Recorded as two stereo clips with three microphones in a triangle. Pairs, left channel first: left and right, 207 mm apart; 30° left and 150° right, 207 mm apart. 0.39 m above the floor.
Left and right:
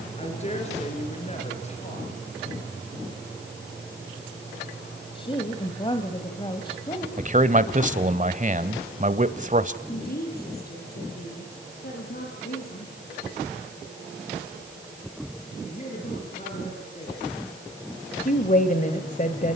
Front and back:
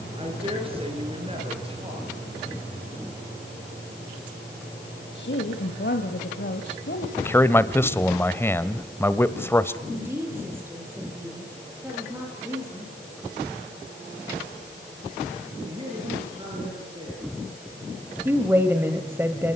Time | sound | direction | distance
0.2 | a woman speaking | 150° left | 6 m
5.2 | a woman speaking | 30° left | 1.9 m
7.2 | a man speaking | 45° right | 1.4 m
9.9 | a woman speaking | 130° left | 10 m
15.6 | a man speaking | 145° left | 8 m
18.2 | a woman speaking | 135° left | 1.9 m